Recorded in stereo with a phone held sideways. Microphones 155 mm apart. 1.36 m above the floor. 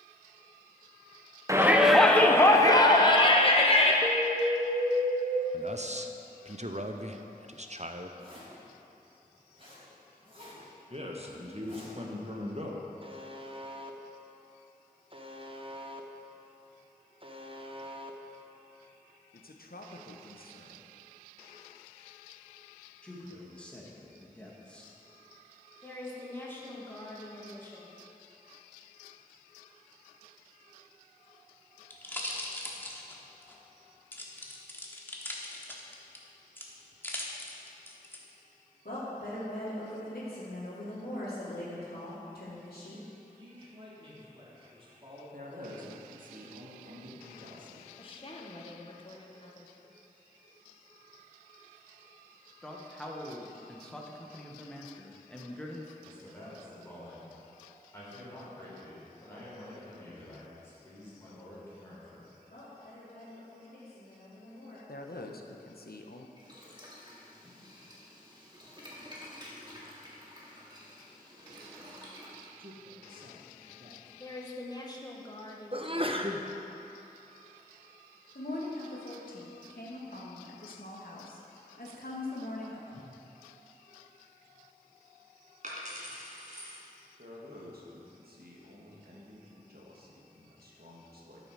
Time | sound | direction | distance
1.5 | a shout | 20° right (ahead or behind) | 0.7 m
4.0 | an alarm | 25° right (ahead or behind) | 0.9 m
5.5 | a man speaking | 45° right (ahead or behind) | 0.6 m
8.2 | a zipper | 40° right (ahead or behind) | 3.5 m
10.9 | a man speaking | 40° right (ahead or behind) | 1.2 m
13.0 | a buzzer | 35° right (ahead or behind) | 0.6 m
19.3 | a man speaking | 75° left (ahead or behind) | 0.9 m
23.0 | a man speaking | 5° left (ahead or behind) | 1.7 m
25.8 | a woman speaking | 15° left (ahead or behind) | 1.8 m
31.9 | a pop | 15° left (ahead or behind) | 1.1 m
38.9 | a woman speaking | 80° left | 2.5 m
43.4 | a man speaking | 35° right (ahead or behind) | 2.5 m
45.3 | a man speaking | 60° right (ahead or behind) | 1.8 m
48.0 | a woman speaking | 35° left (ahead or behind) | 1.2 m
52.6 | a man speaking | 5° left (ahead or behind) | 1.2 m
56.0 | a man speaking | 15° left (ahead or behind) | 4 m
62.5 | a woman speaking | 85° left | 2.5 m
64.9 | a man speaking | 80° left | 0.9 m
66.4 | boiling | 30° right (ahead or behind) | 1.8 m
72.6 | a man speaking | 70° right (ahead or behind) | 1.6 m
74.2 | a woman speaking | 25° left (ahead or behind) | 1.3 m
75.7 | a sneeze | 35° right (ahead or behind) | 0.8 m
78.3 | a woman speaking | 70° left (ahead or behind) | 1.7 m
82.9 | a whoosh | 45° right (ahead or behind) | 4 m
85.6 | a dropped coin | 55° right (ahead or behind) | 2 m
87.2 | a man speaking | 80° right | 1.7 m